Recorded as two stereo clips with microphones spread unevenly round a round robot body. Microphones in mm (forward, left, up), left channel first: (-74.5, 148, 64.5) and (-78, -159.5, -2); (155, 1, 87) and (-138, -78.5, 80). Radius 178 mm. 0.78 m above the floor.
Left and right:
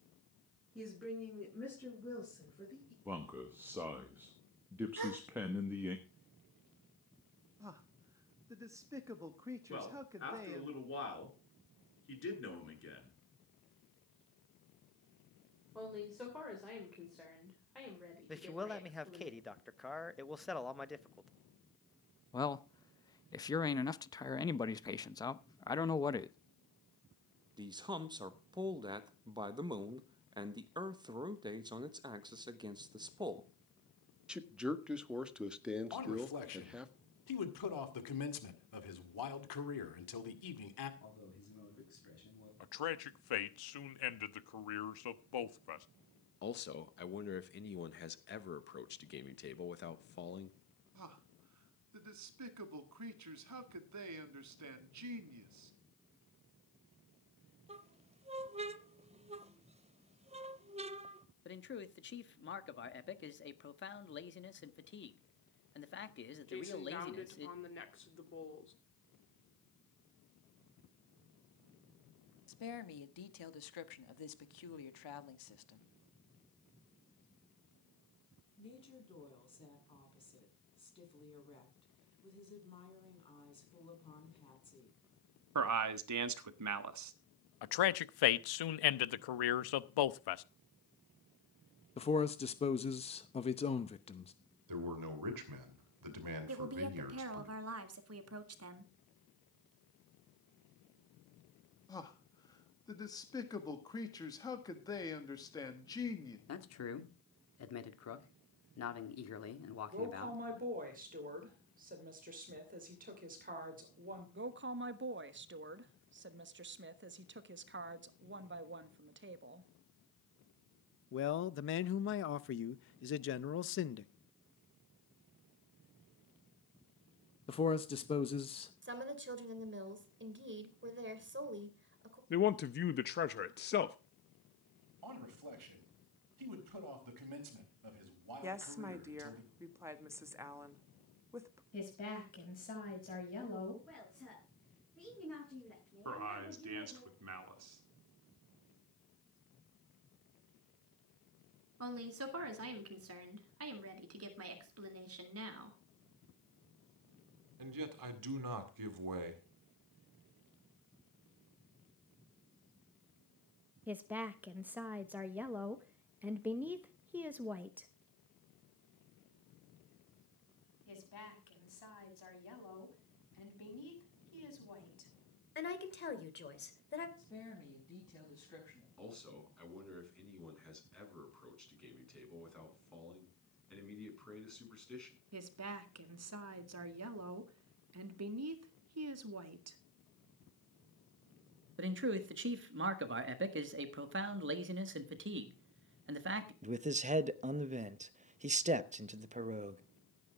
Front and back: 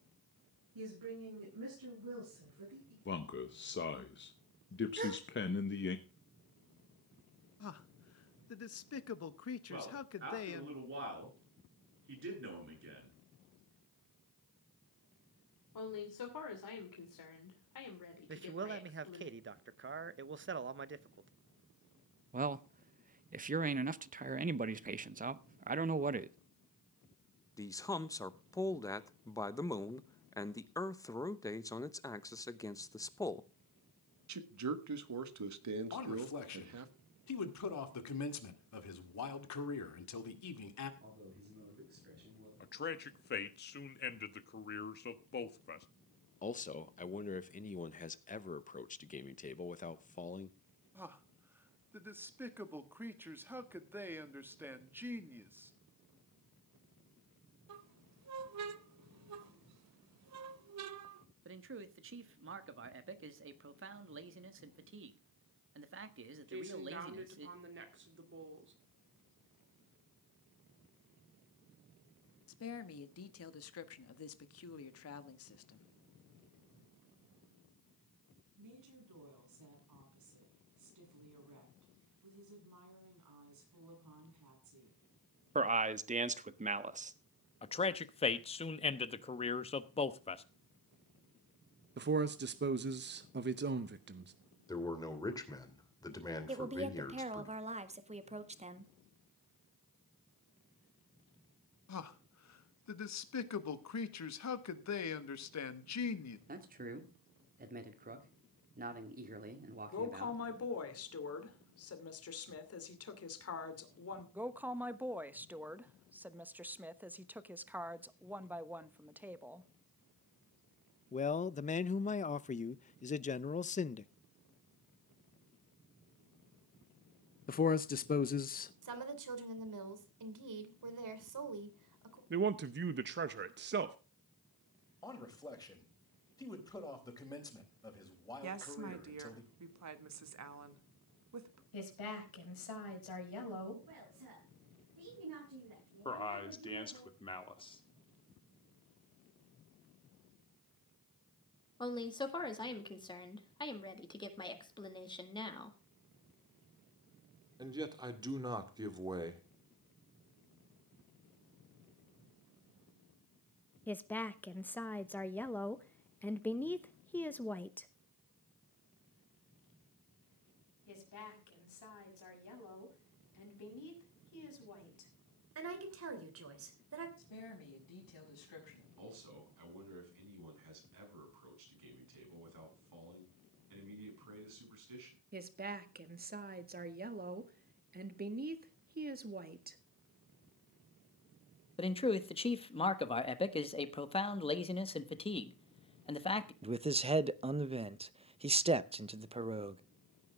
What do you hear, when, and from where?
0.8 s a woman speaking: straight behind, 9 m; by 3.0 s 160° left, 8 m
3.0 s a man speaking: 25° right, 1.1 m
5.0 s a gasp: 100° right, 3 m
7.6 s a man speaking: 20° right, 0.8 m
9.7 s a man speaking: 140° left, 9.5 m
15.8 s a woman speaking: straight ahead, 2.5 m
18.3 s a man speaking: 165° right, 0.8 m
22.3 s a man speaking: straight behind, 0.7 m
27.6 s a man speaking: 55° right, 1.0 m
34.3 s a man speaking: 170° right, 1.5 m
35.9 s a man speaking: 50° left, 2 m
41.0 s a man speaking: 135° left, 7 m
42.6 s a man speaking: 70° left, 1.1 m
46.4 s a man speaking: 50° left, 0.9 m
51.0 s a man speaking: 85° right, 1.8 m
57.7 s a squeak: 165° right, 0.6 m
61.5 s a man speaking: 150° left, 1.4 m
66.5 s a woman speaking: 145° left, 3 m
72.5 s a woman speaking: 60° left, 1.2 m
78.6 s a woman speaking: 165° left, 8.5 m
85.5 s a man speaking: 100° right, 1.2 m
87.6 s a man speaking: 85° left, 0.8 m
92.0 s a man speaking: 165° left, 0.8 m
94.7 s a man speaking: 65° right, 2.5 m
96.5 s a woman speaking: 100° right, 1.7 m
101.9 s a man speaking: 5° left, 1.5 m
106.5 s a man speaking: 135° left, 2 m
109.9 s a woman speaking: 25° right, 2.5 m
114.3 s a woman speaking: 85° right, 1.1 m
121.1 s a man speaking: 60° left, 0.5 m
127.5 s a man speaking: 10° left, 0.7 m
128.8 s a woman speaking: 145° right, 2.5 m
132.3 s a man speaking: 150° left, 0.6 m
135.0 s a man speaking: 65° right, 3.5 m
138.4 s a woman speaking: 165° right, 1.7 m
141.7 s a woman speaking: 20° left, 5 m
143.9 s a woman speaking: 175° left, 8 m
146.1 s a man speaking: 60° right, 2.5 m
151.8 s a woman speaking: 60° right, 1.9 m
157.6 s a man speaking: 90° right, 1.9 m
163.9 s a woman speaking: 65° right, 0.9 m
170.9 s a woman speaking: 50° left, 6.5 m
175.6 s a woman speaking: 150° left, 3 m
177.2 s a woman speaking: 10° left, 5 m
179.0 s a man speaking: 175° left, 7.5 m
185.3 s a woman speaking: 110° right, 1.7 m
191.8 s a man speaking: 55° right, 1.3 m
196.6 s a man speaking: 110° right, 0.8 m